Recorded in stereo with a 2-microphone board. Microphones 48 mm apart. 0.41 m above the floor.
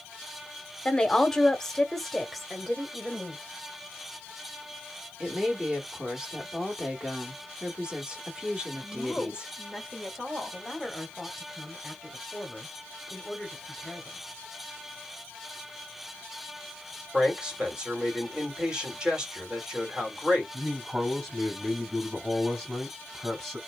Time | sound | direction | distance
0.8 | a woman speaking | 15° left (ahead or behind) | 1.0 m
5.2 | a woman speaking | 20° right (ahead or behind) | 1.3 m
8.8 | a woman speaking | centre (ahead or behind) | 1.9 m
10.5 | a man speaking | centre (ahead or behind) | 1.5 m
17.1 | a man speaking | 15° right (ahead or behind) | 2 m
20.5 | a man speaking | 10° right (ahead or behind) | 2 m